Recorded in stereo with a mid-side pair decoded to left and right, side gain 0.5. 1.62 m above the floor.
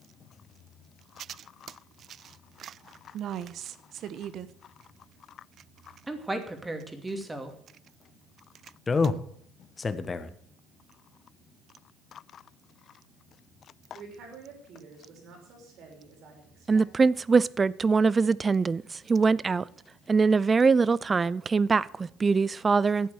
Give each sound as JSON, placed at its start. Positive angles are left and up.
{"t": 3.1, "sound": "a woman speaking", "azimuth_deg": -60, "distance_m": 1.0}
{"t": 6.1, "sound": "a woman speaking", "azimuth_deg": -15, "distance_m": 2.5}
{"t": 8.9, "sound": "a man speaking", "azimuth_deg": 30, "distance_m": 1.4}
{"t": 13.9, "sound": "a woman speaking", "azimuth_deg": -65, "distance_m": 5.5}
{"t": 16.7, "sound": "a woman speaking", "azimuth_deg": -25, "distance_m": 0.5}